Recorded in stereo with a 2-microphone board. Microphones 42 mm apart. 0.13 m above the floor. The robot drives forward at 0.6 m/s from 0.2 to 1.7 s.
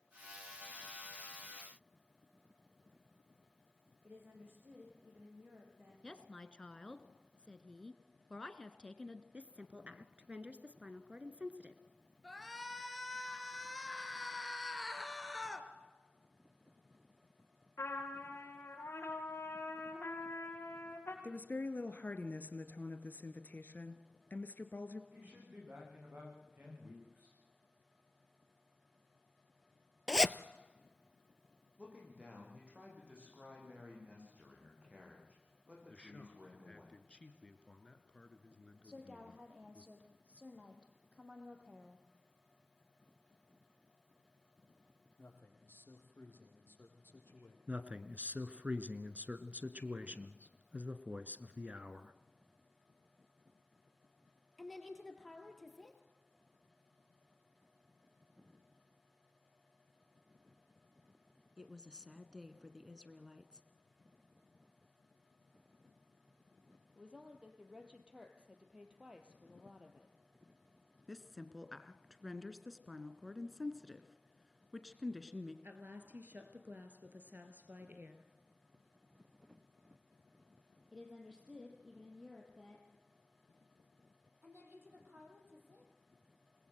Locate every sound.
4.0 s a woman speaking: 55° right (ahead or behind), 8.5 m
6.0 s a woman speaking: 25° left (ahead or behind), 1.4 m
9.3 s a woman speaking: 35° right (ahead or behind), 1.5 m
12.2 s a shout: centre (ahead or behind), 2.5 m
17.8 s a trumpet: 75° left (ahead or behind), 7 m
21.2 s a woman speaking: 50° left (ahead or behind), 1.5 m
25.1 s a man speaking: 50° right (ahead or behind), 9.5 m
30.1 s a zipper: 15° right (ahead or behind), 0.7 m
31.8 s a man speaking: 35° right (ahead or behind), 7.5 m
35.9 s a man speaking: 25° left (ahead or behind), 1.9 m
38.8 s a woman speaking: 25° right (ahead or behind), 4.5 m
45.2 s a man speaking: 65° left (ahead or behind), 4.5 m
47.7 s a man speaking: 35° right (ahead or behind), 1.3 m
54.6 s a woman speaking: 10° left (ahead or behind), 3 m
61.6 s a woman speaking: 20° right (ahead or behind), 1.4 m
67.0 s a woman speaking: 25° right (ahead or behind), 3 m
71.1 s a woman speaking: 10° right (ahead or behind), 1.3 m
75.6 s a woman speaking: 50° right (ahead or behind), 2 m
80.9 s a woman speaking: 20° right (ahead or behind), 4 m
84.4 s a woman speaking: 55° right (ahead or behind), 5.5 m